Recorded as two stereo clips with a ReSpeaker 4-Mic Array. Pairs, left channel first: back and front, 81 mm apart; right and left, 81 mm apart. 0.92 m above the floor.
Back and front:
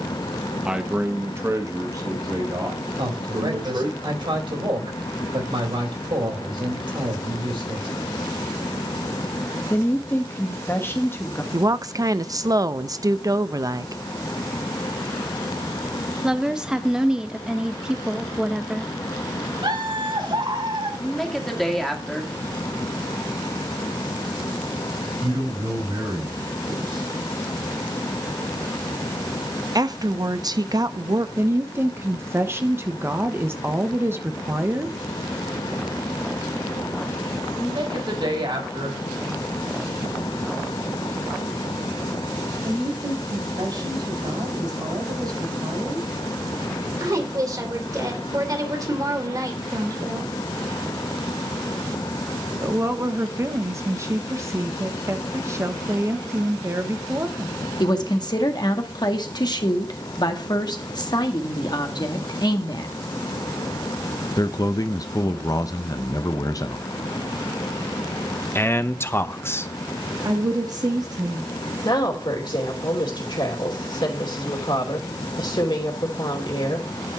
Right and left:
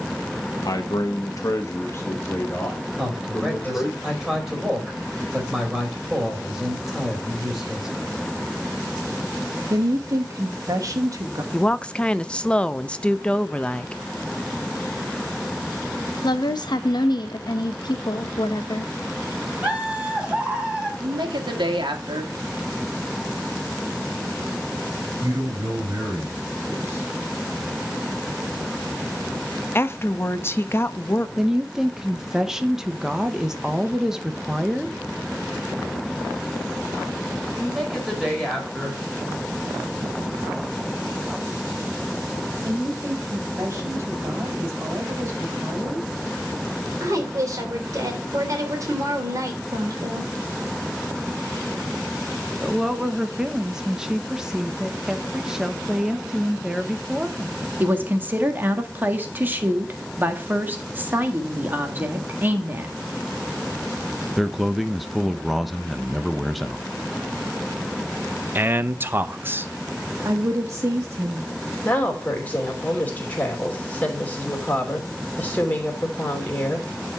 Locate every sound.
0.7 s a man speaking: 80° right, 1.2 m; by 4.0 s 20° right, 3 m
3.0 s a man speaking: 5° left, 4 m
9.7 s a woman speaking: 125° left, 1.6 m
11.5 s a woman speaking: 15° right, 0.5 m
16.2 s a woman speaking: 80° right, 0.8 m
19.6 s laughter: 15° left, 5.5 m
21.0 s a woman speaking: 95° left, 2 m
25.2 s a man speaking: 30° left, 6 m
29.8 s a woman speaking: 30° right, 0.7 m
31.4 s a woman speaking: 10° left, 1.0 m
37.6 s a woman speaking: 5° left, 5.5 m
42.6 s a woman speaking: 30° left, 5 m
47.0 s a woman speaking: 45° left, 3 m
52.6 s a woman speaking: 15° left, 1.0 m
57.8 s a woman speaking: 155° left, 1.6 m
64.4 s a man speaking: straight behind, 0.5 m
68.5 s a man speaking: 140° left, 0.6 m
70.2 s a woman speaking: 40° left, 1.2 m
71.8 s a woman speaking: 160° right, 3 m